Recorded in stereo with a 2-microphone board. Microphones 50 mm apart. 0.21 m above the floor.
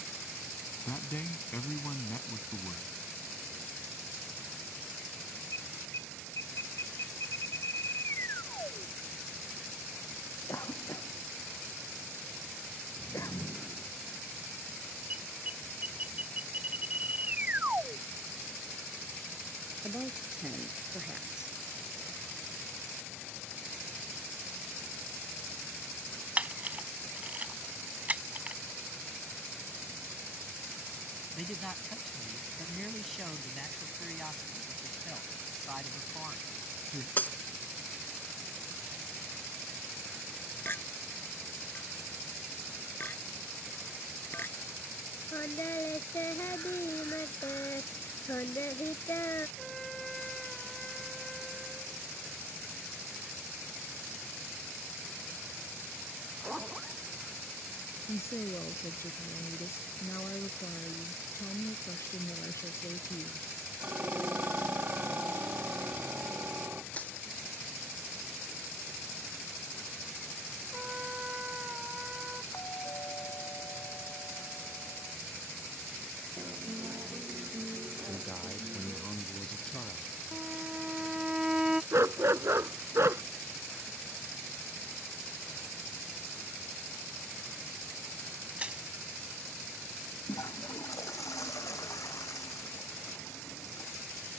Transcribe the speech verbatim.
That day, everyone met with the word. About ten, perhaps. They did not touch me, but merely showed the natural curiosity which is felt at the sight of a foreigner. "Be so well," said Epimenides. "Now I require you. Tell me a question that I shall say to you." He died when Muhammad was a child.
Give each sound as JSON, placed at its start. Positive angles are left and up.
{"t": 0.8, "sound": "a man speaking", "side_deg": 45}
{"t": 5.5, "sound": "an alarm", "side_deg": 65}
{"t": 10.5, "sound": "a cough", "side_deg": 70}
{"t": 15.1, "sound": "an alarm", "side_deg": -30}
{"t": 19.8, "sound": "a woman speaking", "side_deg": -15}
{"t": 26.4, "sound": "a camera shutter", "side_deg": -30}
{"t": 31.3, "sound": "a man speaking", "side_deg": 0}
{"t": 37.2, "sound": "breaking glass", "side_deg": 35}
{"t": 40.6, "sound": "a clink", "side_deg": 45}
{"t": 45.3, "sound": "singing", "side_deg": 55}
{"t": 49.6, "sound": "a trumpet", "side_deg": 10}
{"t": 56.4, "sound": "a zipper", "side_deg": -10}
{"t": 58.1, "sound": "a woman speaking", "side_deg": 60}
{"t": 63.8, "sound": "dishes clattering", "side_deg": -40}
{"t": 66.9, "sound": "crushing", "side_deg": 30}
{"t": 70.7, "sound": "a trumpet", "side_deg": -20}
{"t": 72.5, "sound": "a doorbell", "side_deg": 65}
{"t": 76.4, "sound": "a guitar", "side_deg": -65}
{"t": 78.1, "sound": "a man speaking", "side_deg": 15}
{"t": 80.3, "sound": "a violin", "side_deg": -10}
{"t": 81.9, "sound": "a dog barking", "side_deg": -65}
{"t": 88.6, "sound": "crushing", "side_deg": -25}
{"t": 90.3, "sound": "a toilet flushing", "side_deg": 80}